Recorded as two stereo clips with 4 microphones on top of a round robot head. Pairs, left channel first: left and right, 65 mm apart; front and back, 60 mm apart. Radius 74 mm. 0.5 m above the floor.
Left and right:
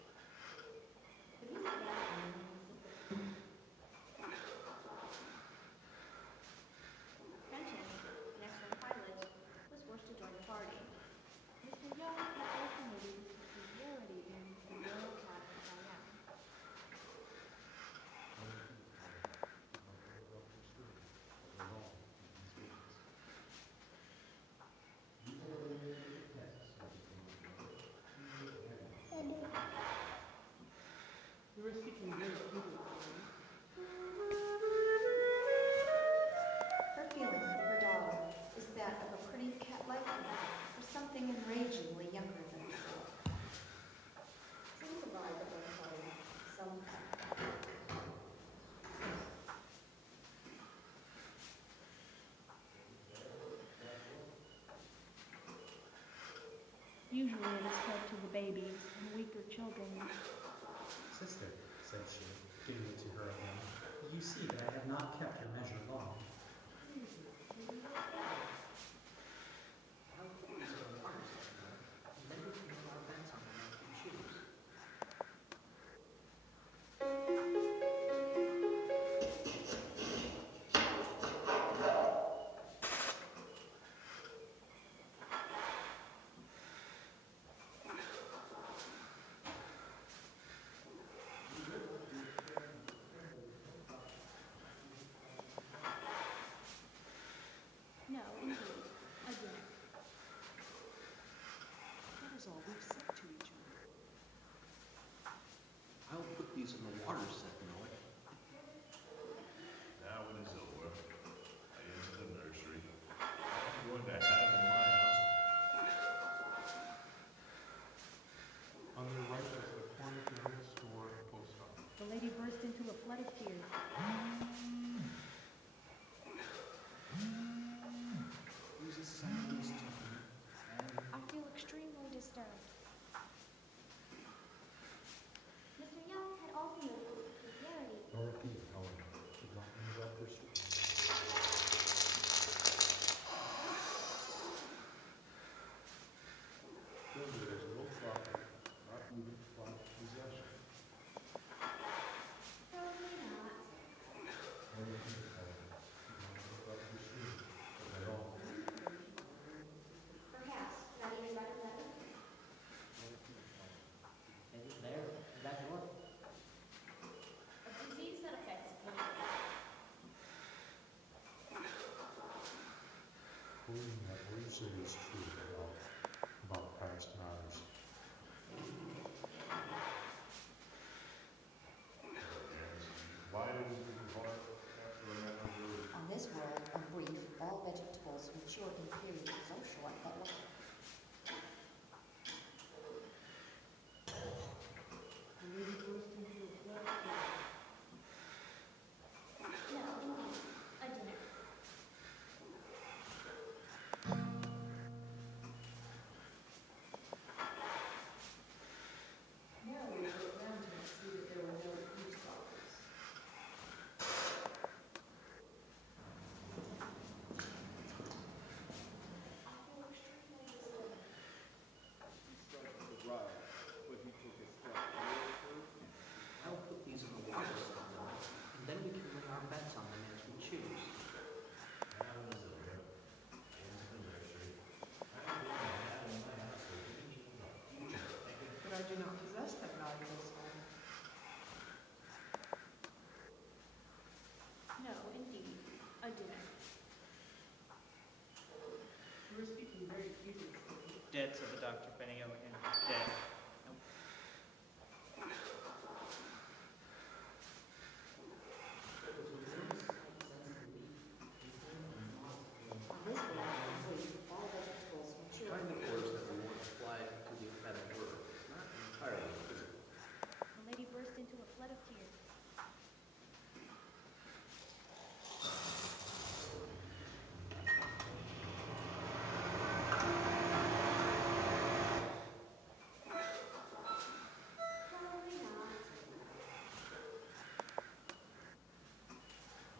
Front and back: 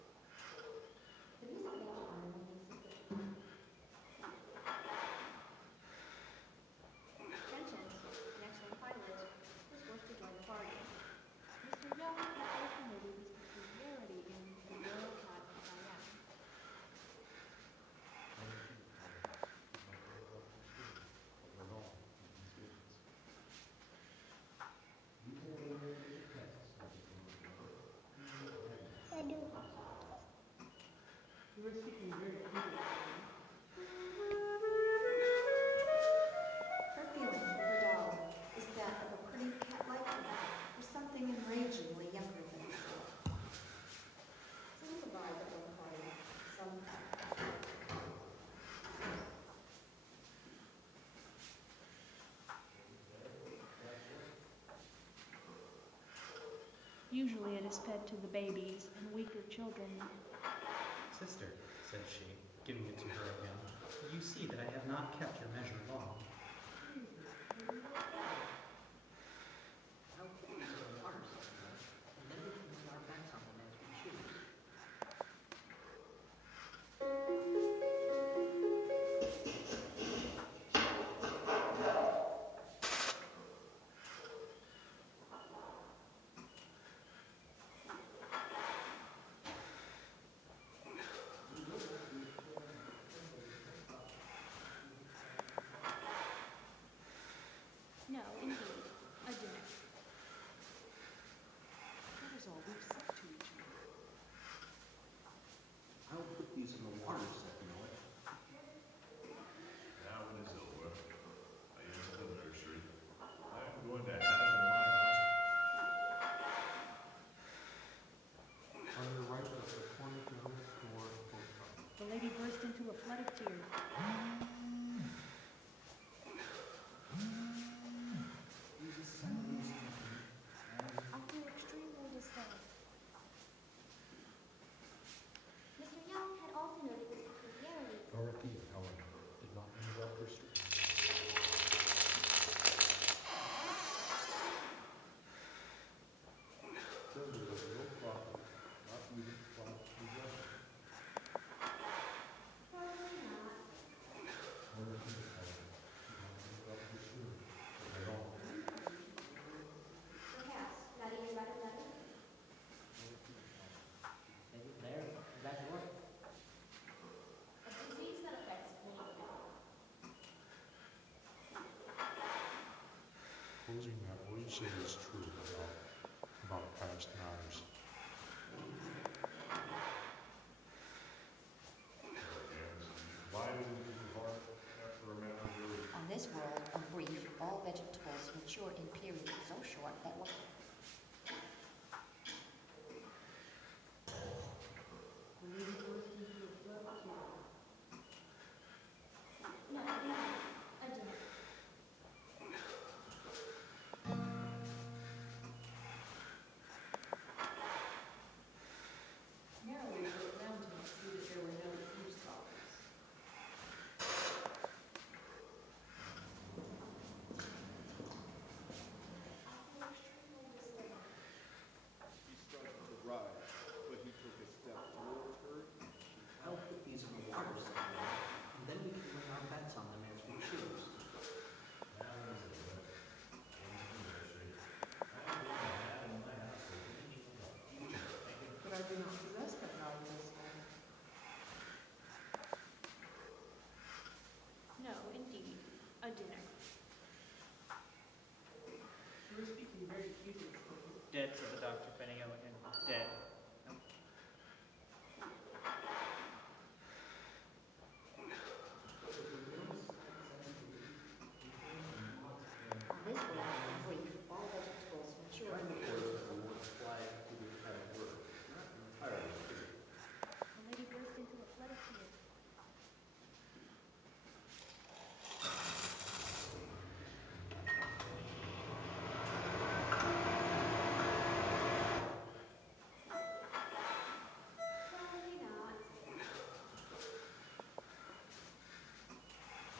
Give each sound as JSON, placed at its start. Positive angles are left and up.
{"t": 1.4, "sound": "a woman speaking", "azimuth_deg": -155, "distance_m": 2.0}
{"t": 3.1, "sound": "a thud", "azimuth_deg": -135, "distance_m": 4.5}
{"t": 7.5, "sound": "a woman speaking", "azimuth_deg": 145, "distance_m": 1.5}
{"t": 11.6, "sound": "a woman speaking", "azimuth_deg": -85, "distance_m": 1.2}
{"t": 18.4, "sound": "a man speaking", "azimuth_deg": 45, "distance_m": 0.9}
{"t": 25.2, "sound": "a man speaking", "azimuth_deg": 130, "distance_m": 4.5}
{"t": 28.9, "sound": "a child speaking", "azimuth_deg": 100, "distance_m": 0.7}
{"t": 31.6, "sound": "a woman speaking", "azimuth_deg": -160, "distance_m": 1.1}
{"t": 33.8, "sound": "a flute", "azimuth_deg": -55, "distance_m": 0.6}
{"t": 37.0, "sound": "a woman speaking", "azimuth_deg": 160, "distance_m": 2.0}
{"t": 43.2, "sound": "a thud", "azimuth_deg": 160, "distance_m": 0.7}
{"t": 44.8, "sound": "a woman speaking", "azimuth_deg": -50, "distance_m": 1.9}
{"t": 46.9, "sound": "a bird", "azimuth_deg": 150, "distance_m": 4.0}
{"t": 52.7, "sound": "a man speaking", "azimuth_deg": -170, "distance_m": 2.5}
{"t": 57.1, "sound": "a woman speaking", "azimuth_deg": 105, "distance_m": 0.7}
{"t": 61.1, "sound": "a man speaking", "azimuth_deg": 110, "distance_m": 2.0}
{"t": 66.8, "sound": "a woman speaking", "azimuth_deg": 130, "distance_m": 3.0}
{"t": 70.1, "sound": "a man speaking", "azimuth_deg": -110, "distance_m": 1.9}
{"t": 77.0, "sound": "a piano", "azimuth_deg": 180, "distance_m": 0.9}
{"t": 79.2, "sound": "chopping", "azimuth_deg": -130, "distance_m": 1.6}
{"t": 82.8, "sound": "a gunshot", "azimuth_deg": 75, "distance_m": 0.7}
{"t": 89.4, "sound": "a whoosh", "azimuth_deg": -115, "distance_m": 1.4}
{"t": 91.5, "sound": "a man speaking", "azimuth_deg": 130, "distance_m": 4.0}
{"t": 93.1, "sound": "a man speaking", "azimuth_deg": -100, "distance_m": 3.0}
{"t": 98.1, "sound": "a woman speaking", "azimuth_deg": 75, "distance_m": 0.8}
{"t": 102.2, "sound": "a woman speaking", "azimuth_deg": 25, "distance_m": 0.8}
{"t": 106.1, "sound": "a man speaking", "azimuth_deg": 175, "distance_m": 1.0}
{"t": 108.5, "sound": "a woman speaking", "azimuth_deg": 145, "distance_m": 3.5}
{"t": 110.0, "sound": "a man speaking", "azimuth_deg": -140, "distance_m": 1.6}
{"t": 114.2, "sound": "a trumpet", "azimuth_deg": -110, "distance_m": 2.0}
{"t": 119.0, "sound": "a man speaking", "azimuth_deg": -15, "distance_m": 1.3}
{"t": 122.0, "sound": "a woman speaking", "azimuth_deg": 110, "distance_m": 0.8}
{"t": 124.0, "sound": "a phone buzzing", "azimuth_deg": -25, "distance_m": 1.2}
{"t": 128.8, "sound": "a man speaking", "azimuth_deg": -175, "distance_m": 1.6}
{"t": 131.1, "sound": "a woman speaking", "azimuth_deg": 170, "distance_m": 0.8}
{"t": 135.8, "sound": "a woman speaking", "azimuth_deg": 75, "distance_m": 1.0}
{"t": 138.1, "sound": "a man speaking", "azimuth_deg": 60, "distance_m": 0.9}
{"t": 140.6, "sound": "frying", "azimuth_deg": 115, "distance_m": 0.6}
{"t": 143.2, "sound": "a cupboard door", "azimuth_deg": 105, "distance_m": 1.4}
{"t": 147.1, "sound": "a man speaking", "azimuth_deg": 165, "distance_m": 1.6}
{"t": 152.7, "sound": "a woman speaking", "azimuth_deg": 180, "distance_m": 3.5}
{"t": 154.7, "sound": "a man speaking", "azimuth_deg": 165, "distance_m": 3.0}
{"t": 158.3, "sound": "a woman speaking", "azimuth_deg": -100, "distance_m": 2.5}
{"t": 160.3, "sound": "a woman speaking", "azimuth_deg": -125, "distance_m": 1.7}
{"t": 163.0, "sound": "a man speaking", "azimuth_deg": -135, "distance_m": 0.9}
{"t": 164.5, "sound": "a man speaking", "azimuth_deg": 145, "distance_m": 1.4}
{"t": 167.7, "sound": "a woman speaking", "azimuth_deg": -165, "distance_m": 3.0}
{"t": 173.7, "sound": "a man speaking", "azimuth_deg": 95, "distance_m": 1.2}
{"t": 178.5, "sound": "dripping", "azimuth_deg": -165, "distance_m": 4.5}
{"t": 182.2, "sound": "a man speaking", "azimuth_deg": -70, "distance_m": 1.9}
{"t": 185.9, "sound": "a woman speaking", "azimuth_deg": 100, "distance_m": 1.2}
{"t": 189.2, "sound": "ticking", "azimuth_deg": -115, "distance_m": 3.5}
{"t": 194.1, "sound": "a clunk", "azimuth_deg": -170, "distance_m": 1.4}
{"t": 195.4, "sound": "a woman speaking", "azimuth_deg": -175, "distance_m": 4.0}
{"t": 199.7, "sound": "a woman speaking", "azimuth_deg": -160, "distance_m": 2.5}
{"t": 204.0, "sound": "a guitar", "azimuth_deg": -95, "distance_m": 0.5}
{"t": 209.6, "sound": "a woman speaking", "azimuth_deg": 125, "distance_m": 3.0}
{"t": 214.0, "sound": "a gunshot", "azimuth_deg": 135, "distance_m": 2.5}
{"t": 216.0, "sound": "footsteps", "azimuth_deg": 170, "distance_m": 1.9}
{"t": 219.4, "sound": "a woman speaking", "azimuth_deg": -145, "distance_m": 3.0}
{"t": 222.3, "sound": "a man speaking", "azimuth_deg": 105, "distance_m": 0.8}
{"t": 226.4, "sound": "a man speaking", "azimuth_deg": -145, "distance_m": 1.6}
{"t": 231.9, "sound": "a man speaking", "azimuth_deg": -55, "distance_m": 1.9}
{"t": 238.6, "sound": "a woman speaking", "azimuth_deg": 170, "distance_m": 1.6}
{"t": 244.8, "sound": "a woman speaking", "azimuth_deg": 120, "distance_m": 1.2}
{"t": 249.3, "sound": "a woman speaking", "azimuth_deg": 135, "distance_m": 3.0}
{"t": 251.1, "sound": "a man speaking", "azimuth_deg": 170, "distance_m": 1.1}
{"t": 252.7, "sound": "a bell", "azimuth_deg": -110, "distance_m": 1.6}
{"t": 259.1, "sound": "a man speaking", "azimuth_deg": -150, "distance_m": 2.5}
{"t": 262.9, "sound": "a woman speaking", "azimuth_deg": 110, "distance_m": 1.2}
{"t": 265.4, "sound": "a man speaking", "azimuth_deg": -165, "distance_m": 1.3}
{"t": 270.6, "sound": "a woman speaking", "azimuth_deg": 150, "distance_m": 0.8}
{"t": 274.6, "sound": "a dropped coin", "azimuth_deg": 105, "distance_m": 1.1}
{"t": 276.2, "sound": "a microwave", "azimuth_deg": -65, "distance_m": 1.2}
{"t": 283.1, "sound": "a ringtone", "azimuth_deg": -115, "distance_m": 2.5}
{"t": 284.9, "sound": "a woman speaking", "azimuth_deg": -115, "distance_m": 1.9}